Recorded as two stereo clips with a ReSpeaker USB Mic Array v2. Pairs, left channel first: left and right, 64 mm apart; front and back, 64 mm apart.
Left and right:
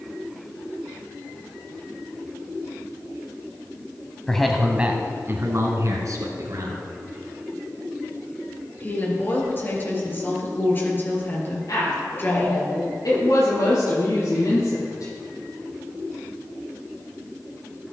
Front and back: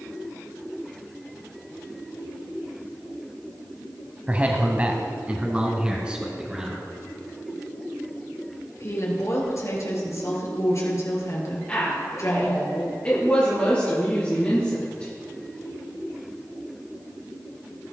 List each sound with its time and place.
4.3 s a man speaking: 155° left, 1.1 m; by 6.8 s 105° right, 3 m
8.8 s a woman speaking: 35° left, 3.5 m
11.7 s a woman speaking: 70° left, 4.5 m